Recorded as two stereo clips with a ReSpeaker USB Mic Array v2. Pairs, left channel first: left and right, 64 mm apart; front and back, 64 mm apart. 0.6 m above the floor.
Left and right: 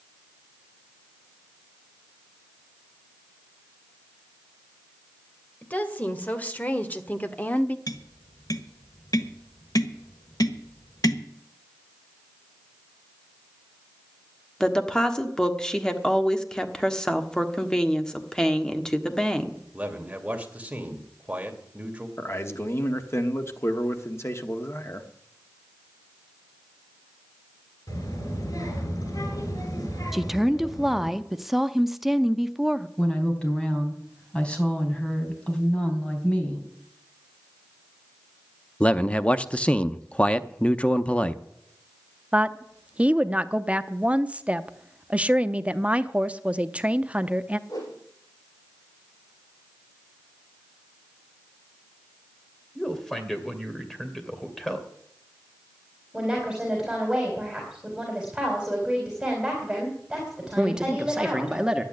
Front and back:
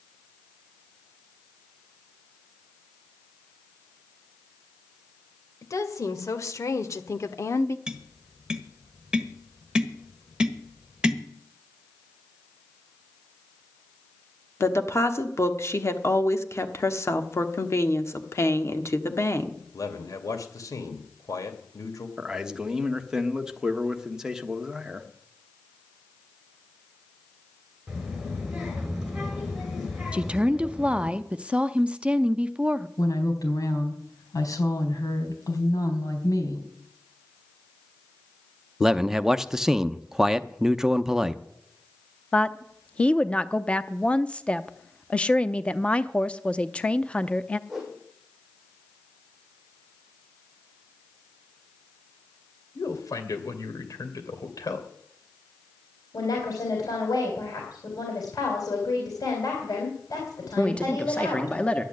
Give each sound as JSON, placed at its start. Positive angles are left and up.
{"t": 5.6, "sound": "a woman speaking", "azimuth_deg": 25, "distance_m": 2.0}
{"t": 7.9, "sound": "tapping", "azimuth_deg": 100, "distance_m": 1.3}
{"t": 14.6, "sound": "a woman speaking", "azimuth_deg": 15, "distance_m": 1.3}
{"t": 19.7, "sound": "a man speaking", "azimuth_deg": -20, "distance_m": 2.5}
{"t": 22.2, "sound": "a man speaking", "azimuth_deg": 105, "distance_m": 1.2}
{"t": 27.9, "sound": "a child speaking", "azimuth_deg": 95, "distance_m": 6.5}
{"t": 30.1, "sound": "a woman speaking", "azimuth_deg": -165, "distance_m": 0.6}
{"t": 33.0, "sound": "a woman speaking", "azimuth_deg": 20, "distance_m": 3.5}
{"t": 38.8, "sound": "a man speaking", "azimuth_deg": 110, "distance_m": 0.6}
{"t": 42.3, "sound": "a woman speaking", "azimuth_deg": -50, "distance_m": 0.6}
{"t": 47.7, "sound": "a whoosh", "azimuth_deg": 95, "distance_m": 5.5}
{"t": 52.8, "sound": "a man speaking", "azimuth_deg": 10, "distance_m": 2.5}
{"t": 56.1, "sound": "a woman speaking", "azimuth_deg": -10, "distance_m": 4.0}
{"t": 60.6, "sound": "a man speaking", "azimuth_deg": -35, "distance_m": 1.2}